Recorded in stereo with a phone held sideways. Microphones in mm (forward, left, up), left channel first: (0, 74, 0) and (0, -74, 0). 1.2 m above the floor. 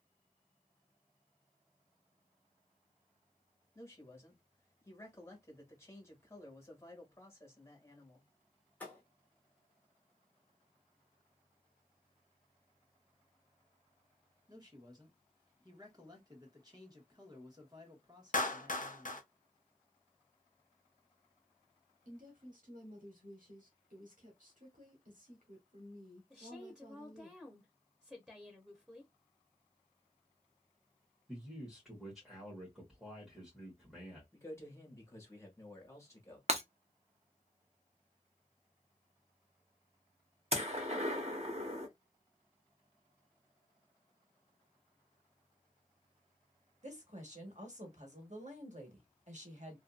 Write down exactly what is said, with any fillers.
No, she wasn't. He recollected that the change of color was a vital process in that animal. No, she wasn't. He recollected that the change of color was a vital process in that animal. In deference to my mother's wishes, it was kept strictly a secret from me. The shades are all down, said Diana ruefully. The use to which Alaric applied his new command. We go to him because we have nowhere else to go. This question also puzzled the landlady, as she had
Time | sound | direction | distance
3.8 | a man speaking | 20° left (ahead or behind) | 1.5 m
8.8 | a thud | 10° left (ahead or behind) | 1.2 m
14.5 | a man speaking | 25° right (ahead or behind) | 1.2 m
18.3 | a clap | 65° left (ahead or behind) | 0.5 m
22.1 | a woman speaking | 65° right (ahead or behind) | 1.2 m
26.3 | a woman speaking | 5° right (ahead or behind) | 0.6 m
31.3 | a man speaking | centre (ahead or behind) | 1.2 m
34.3 | a man speaking | 20° left (ahead or behind) | 1.3 m
36.5 | breaking glass | 50° right (ahead or behind) | 0.6 m
40.5 | a gunshot | 45° right (ahead or behind) | 0.8 m
46.8 | a woman speaking | 55° right (ahead or behind) | 1.0 m